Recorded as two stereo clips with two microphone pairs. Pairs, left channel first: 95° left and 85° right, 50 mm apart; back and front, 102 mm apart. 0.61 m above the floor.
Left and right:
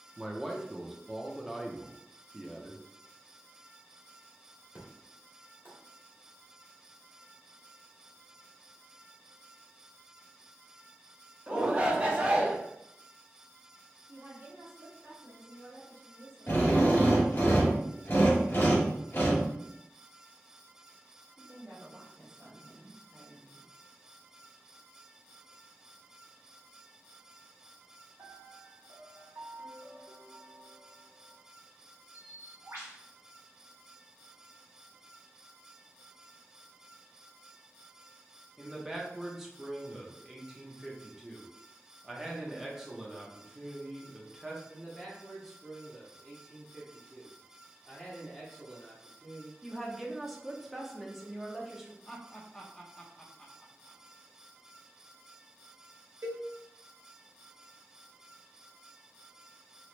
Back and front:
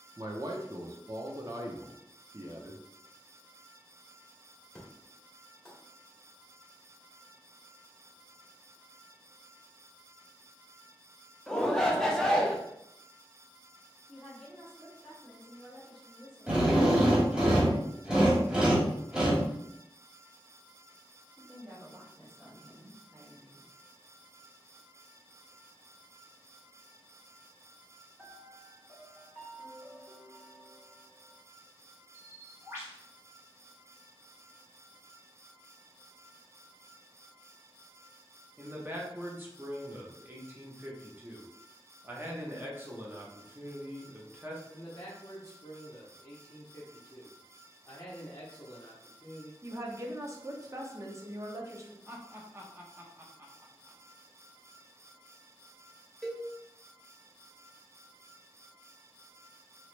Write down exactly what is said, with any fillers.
My wife goes bald and I go, he added. You have given us good specimens in your letters from listeners. I think I have a botanist on him. I agree. In the backward spring of eighteen fifty-two, I had an excellent opportunity of testing. In the backward spring of eighteen fifty-two, I had an excellent opportunity. You have given us good specimens in your lectures.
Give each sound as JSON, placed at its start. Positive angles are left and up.
{"t": 0.2, "sound": "a man speaking", "azimuth_deg": 0, "distance_m": 0.6}
{"t": 4.8, "sound": "an explosion", "azimuth_deg": -100, "distance_m": 1.8}
{"t": 11.5, "sound": "a shout", "azimuth_deg": -105, "distance_m": 0.8}
{"t": 14.1, "sound": "a woman speaking", "azimuth_deg": -95, "distance_m": 1.0}
{"t": 16.5, "sound": "a drill", "azimuth_deg": 80, "distance_m": 1.4}
{"t": 21.4, "sound": "a woman speaking", "azimuth_deg": -65, "distance_m": 1.5}
{"t": 28.2, "sound": "a piano", "azimuth_deg": -85, "distance_m": 1.1}
{"t": 32.1, "sound": "a bird", "azimuth_deg": -60, "distance_m": 1.8}
{"t": 38.6, "sound": "a man speaking", "azimuth_deg": -30, "distance_m": 0.8}
{"t": 44.7, "sound": "a man speaking", "azimuth_deg": -170, "distance_m": 0.8}
{"t": 49.6, "sound": "a woman speaking", "azimuth_deg": -5, "distance_m": 0.6}
{"t": 52.1, "sound": "laughter", "azimuth_deg": 20, "distance_m": 0.8}
{"t": 56.2, "sound": "a cowbell", "azimuth_deg": -90, "distance_m": 1.1}